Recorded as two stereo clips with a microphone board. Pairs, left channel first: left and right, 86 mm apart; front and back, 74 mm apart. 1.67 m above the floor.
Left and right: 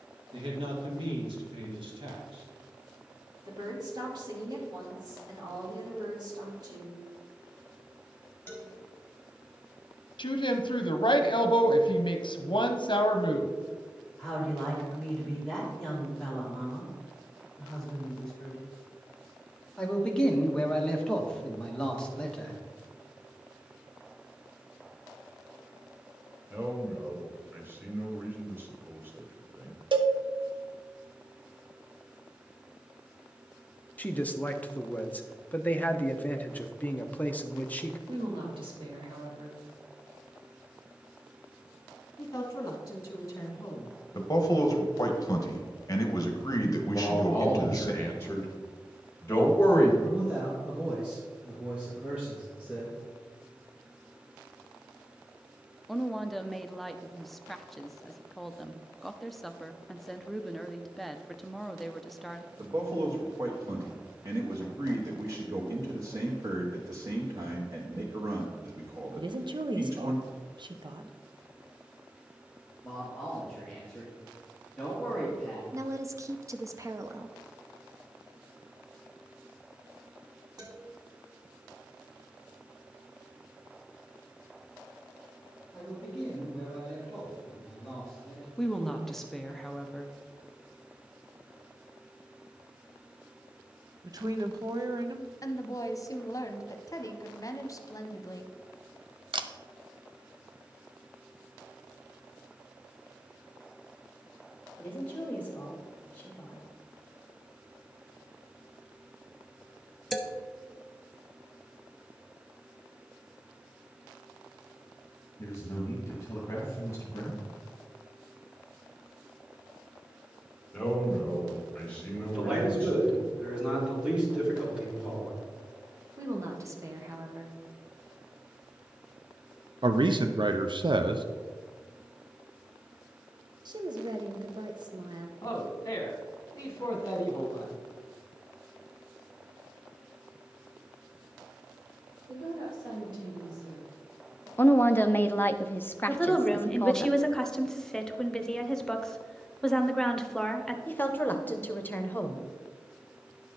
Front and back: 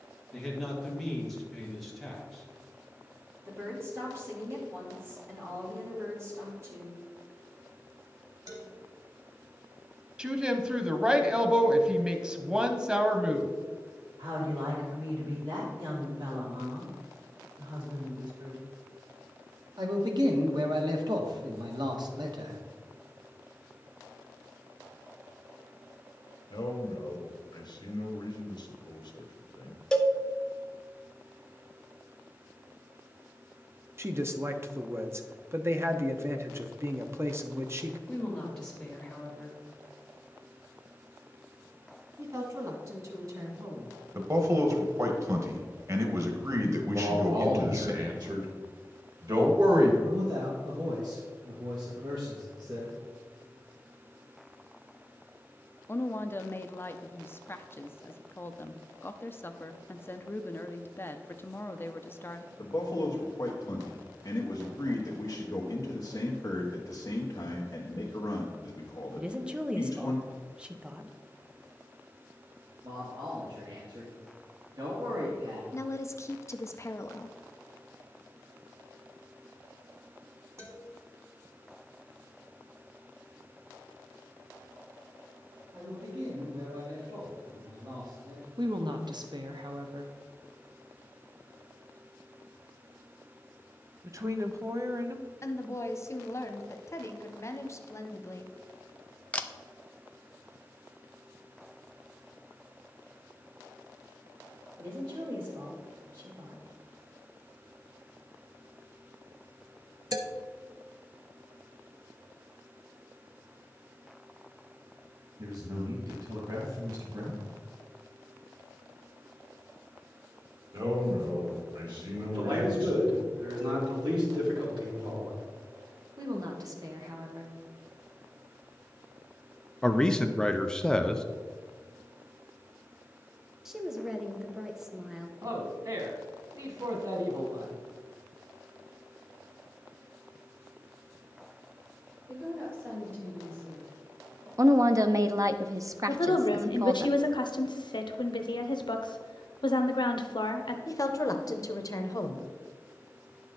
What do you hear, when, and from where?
0.3 s a man speaking: 85° right, 2 m
3.5 s a woman speaking: 125° right, 3.5 m
8.5 s a man speaking: 155° left, 3.5 m
10.2 s a woman speaking: 105° left, 0.9 m
14.2 s a woman speaking: 175° left, 4 m
19.8 s a man speaking: 170° left, 1.5 m
26.5 s a man speaking: 25° right, 1.7 m
29.9 s a cowbell: 80° right, 0.7 m
34.0 s a man speaking: 150° left, 0.7 m
38.1 s a woman speaking: 80° right, 3 m
42.2 s a woman speaking: 145° left, 2.5 m
44.1 s a man speaking: 135° left, 1.4 m
46.9 s a man speaking: 155° left, 2 m
50.0 s a man speaking: 165° right, 2.0 m
55.9 s a woman speaking: 5° left, 0.6 m
62.6 s a man speaking: 50° right, 1.3 m
69.2 s a woman speaking: 105° right, 0.8 m
72.8 s a man speaking: 175° left, 2 m
75.7 s a woman speaking: 45° right, 0.7 m
80.6 s a man speaking: 130° right, 4 m
85.7 s a man speaking: straight behind, 3.5 m
88.6 s a woman speaking: 175° left, 0.9 m
94.0 s a woman speaking: 135° right, 0.8 m
95.4 s a woman speaking: 45° left, 0.8 m
99.3 s a camera shutter: 75° right, 0.5 m
104.8 s a woman speaking: 160° left, 3 m
110.1 s a man speaking: straight behind, 1.0 m
115.4 s a man speaking: 145° left, 2 m
120.7 s a man speaking: 165° left, 2.5 m
122.2 s a man speaking: 165° right, 4 m
126.2 s a woman speaking: 145° right, 1.5 m
129.8 s a man speaking: 80° right, 0.6 m
133.7 s a woman speaking: 100° right, 0.9 m
135.4 s a man speaking: 145° left, 2 m
142.3 s a woman speaking: 125° right, 4 m
144.6 s a woman speaking: 150° left, 0.5 m
146.1 s a woman speaking: 5° left, 0.8 m
150.9 s a woman speaking: 25° left, 0.8 m